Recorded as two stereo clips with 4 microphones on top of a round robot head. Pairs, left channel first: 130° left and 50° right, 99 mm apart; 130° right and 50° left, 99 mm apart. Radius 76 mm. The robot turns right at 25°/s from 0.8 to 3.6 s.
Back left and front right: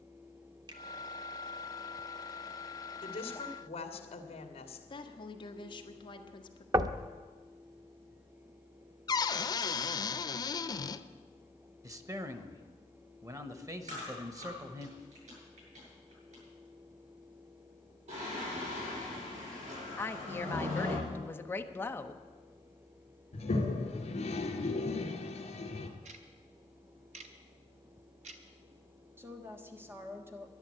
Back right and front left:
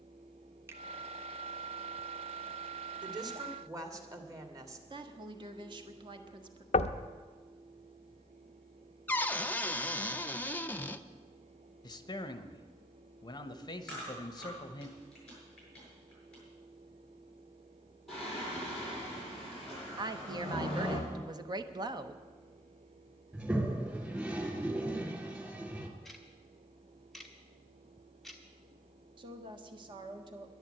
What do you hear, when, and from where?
0.7 s a finger snap: 10° right, 1.2 m
3.0 s a woman speaking: 95° left, 1.9 m; by 4.8 s 105° left, 1.9 m
4.9 s a woman speaking: 90° left, 1.5 m
6.7 s knocking: 105° right, 0.6 m
9.1 s a cupboard door: 165° left, 0.7 m
11.8 s a man speaking: 100° right, 1.2 m
13.9 s chewing: 45° right, 7.5 m
18.1 s singing: 40° right, 8.5 m
20.0 s a woman speaking: 65° left, 0.9 m
23.3 s a toilet flushing: 125° left, 2 m
26.1 s ticking: 40° right, 1.1 m
29.2 s a woman speaking: 15° left, 1.5 m